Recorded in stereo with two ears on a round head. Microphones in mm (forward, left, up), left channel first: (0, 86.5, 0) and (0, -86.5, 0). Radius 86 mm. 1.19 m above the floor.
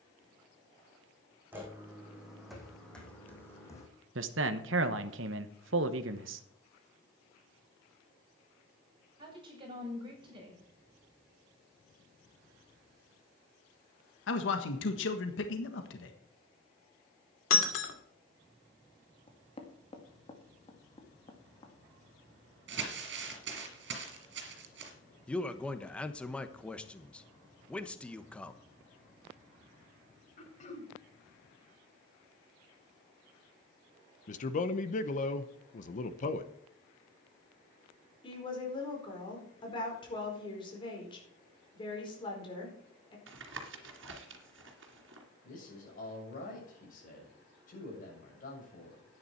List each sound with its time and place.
1.5 s footsteps: 10° right (ahead or behind), 4.5 m; by 3.9 s 20° left (ahead or behind), 3.5 m
4.2 s a man speaking: 70° right (ahead or behind), 0.9 m
9.2 s a woman speaking: 25° right (ahead or behind), 7 m
14.3 s a man speaking: 70° left (ahead or behind), 1.5 m
17.5 s breaking glass: 75° left (ahead or behind), 2 m
19.3 s knocking: 30° left (ahead or behind), 2 m
22.7 s crumpling: 65° right (ahead or behind), 3.5 m
25.3 s a man speaking: 5° left (ahead or behind), 1.1 m
30.4 s throat clearing: 40° left (ahead or behind), 2 m
34.3 s a man speaking: 40° left (ahead or behind), 0.9 m
38.2 s a woman speaking: 25° left (ahead or behind), 4.5 m
43.3 s tapping: 70° right (ahead or behind), 2.5 m
45.4 s a man speaking: 45° left (ahead or behind), 7 m